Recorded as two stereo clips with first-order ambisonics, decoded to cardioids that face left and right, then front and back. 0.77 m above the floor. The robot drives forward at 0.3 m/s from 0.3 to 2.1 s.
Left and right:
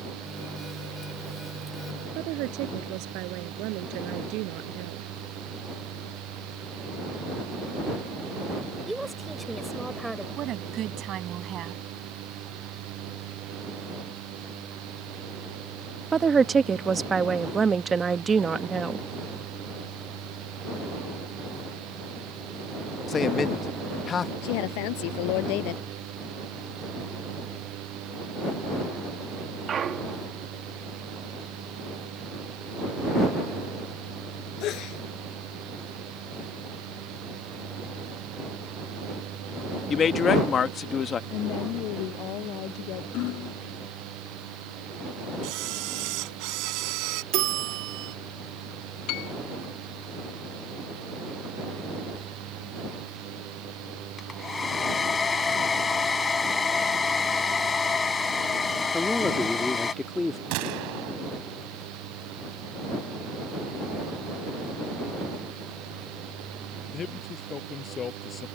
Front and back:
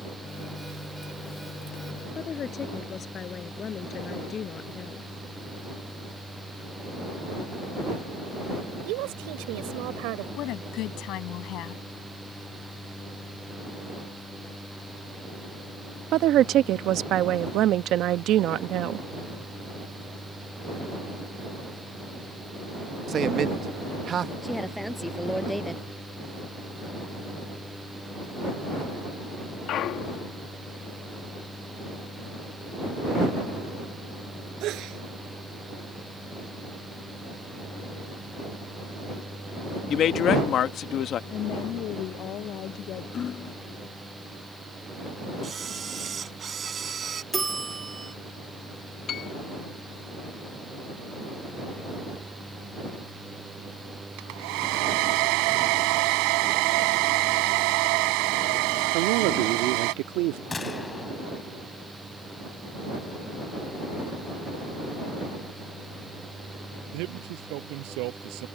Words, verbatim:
Whether her ticket was by way of Leamington I do not know. You must teach me a small part of what a good time we'll have. Whether her ticket was by way of Leamington I do not know. Say a minute. Half. She had a fancy for Lord David. You may direct Mark to do as I... And then will we all ride together? From Willoughby, we went to Cleveland. Hypnotist helped himself to some...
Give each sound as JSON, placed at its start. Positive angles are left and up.
{"t": 2.1, "sound": "a woman speaking", "azimuth_deg": -65}
{"t": 8.8, "sound": "a woman speaking", "azimuth_deg": -175}
{"t": 10.4, "sound": "a woman speaking", "azimuth_deg": -40}
{"t": 16.1, "sound": "a woman speaking", "azimuth_deg": -155}
{"t": 23.1, "sound": "a man speaking", "azimuth_deg": 140}
{"t": 24.4, "sound": "a woman speaking", "azimuth_deg": 90}
{"t": 29.7, "sound": "a clunk", "azimuth_deg": -35}
{"t": 34.6, "sound": "a sneeze", "azimuth_deg": 135}
{"t": 39.9, "sound": "a man speaking", "azimuth_deg": 35}
{"t": 41.3, "sound": "a woman speaking", "azimuth_deg": 50}
{"t": 43.1, "sound": "hammering", "azimuth_deg": 60}
{"t": 45.4, "sound": "a camera shutter", "azimuth_deg": -110}
{"t": 47.3, "sound": "a bell", "azimuth_deg": -105}
{"t": 49.1, "sound": "a piano", "azimuth_deg": 60}
{"t": 54.2, "sound": "a hair dryer", "azimuth_deg": 165}
{"t": 58.9, "sound": "a man speaking", "azimuth_deg": 170}
{"t": 60.5, "sound": "a gunshot", "azimuth_deg": -80}
{"t": 66.9, "sound": "a man speaking", "azimuth_deg": 155}